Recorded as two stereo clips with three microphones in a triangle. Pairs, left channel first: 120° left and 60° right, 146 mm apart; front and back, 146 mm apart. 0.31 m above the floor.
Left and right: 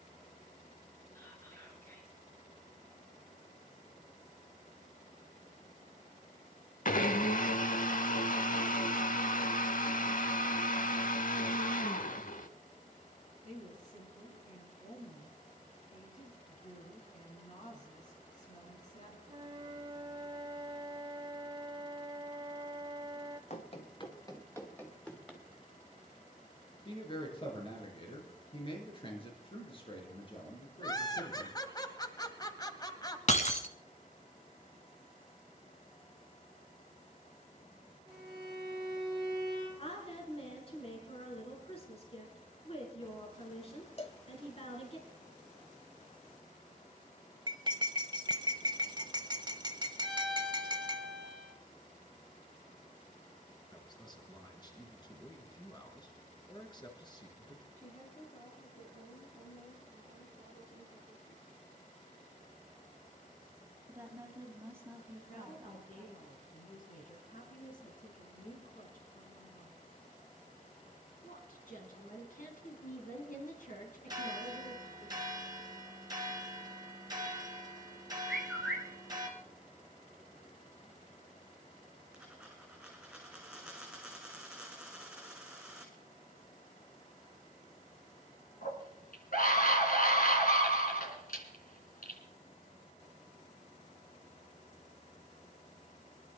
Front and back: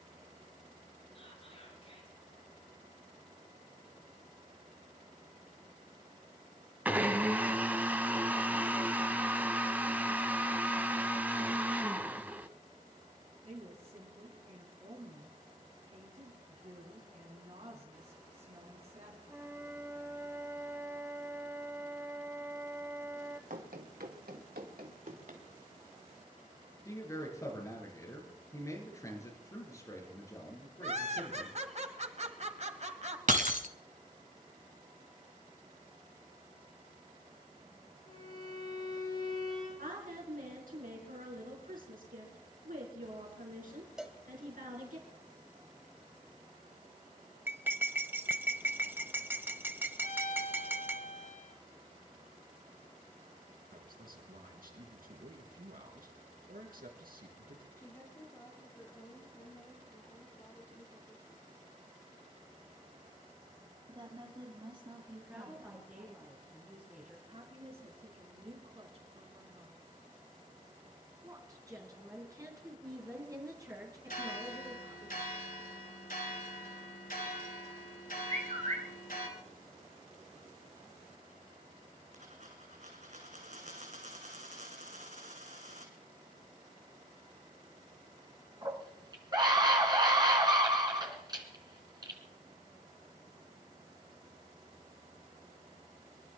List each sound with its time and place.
1.1 s whispering: 45° left, 5 m
6.8 s a blender: 105° left, 0.7 m
13.4 s a woman speaking: 140° left, 4 m
19.3 s a flute: 110° right, 0.7 m
23.5 s running footsteps: 160° left, 2 m; by 25.4 s 155° right, 4 m
26.9 s a man speaking: 70° left, 5 m
30.8 s laughter: 175° left, 1.5 m
33.3 s breaking glass: 155° left, 0.9 m
38.1 s a violin: 5° right, 7 m
39.8 s a woman speaking: 165° left, 5 m
44.0 s a cowbell: 95° left, 1.1 m
47.5 s cutlery clinking: 110° right, 0.9 m
50.0 s a violin: 30° left, 3.5 m
53.7 s a man speaking: straight behind, 3.5 m
57.8 s a woman speaking: 75° left, 5 m
63.9 s a woman speaking: 130° right, 1.7 m
65.2 s a woman speaking: 100° left, 4.5 m
67.3 s a woman speaking: 135° left, 4 m
71.2 s a woman speaking: 115° left, 3.5 m
74.1 s a bell: 5° left, 3 m
78.3 s a bird: 145° right, 2.5 m
82.1 s a dropped coin: 145° right, 3 m
88.6 s a scream: 120° left, 3 m